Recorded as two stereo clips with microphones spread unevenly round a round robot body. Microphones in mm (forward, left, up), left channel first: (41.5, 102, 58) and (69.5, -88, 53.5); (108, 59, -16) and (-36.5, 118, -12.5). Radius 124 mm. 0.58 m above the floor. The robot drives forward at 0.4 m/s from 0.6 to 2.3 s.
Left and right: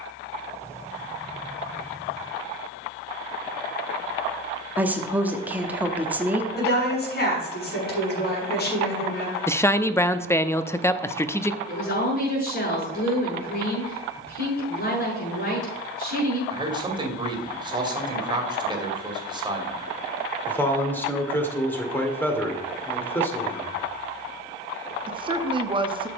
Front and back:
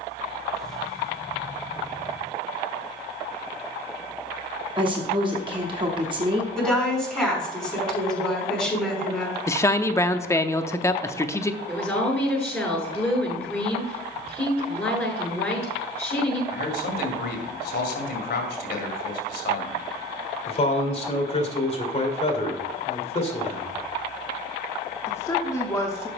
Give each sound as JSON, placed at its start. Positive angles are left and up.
{"t": 4.8, "sound": "a woman speaking", "azimuth_deg": -155, "distance_m": 1.0}
{"t": 6.6, "sound": "a woman speaking", "azimuth_deg": 65, "distance_m": 5.5}
{"t": 9.5, "sound": "a man speaking", "azimuth_deg": 30, "distance_m": 0.6}
{"t": 11.7, "sound": "a woman speaking", "azimuth_deg": 60, "distance_m": 5.5}
{"t": 16.5, "sound": "a man speaking", "azimuth_deg": -15, "distance_m": 2.5}
{"t": 20.5, "sound": "a man speaking", "azimuth_deg": 20, "distance_m": 2.0}
{"t": 25.1, "sound": "a woman speaking", "azimuth_deg": -70, "distance_m": 1.0}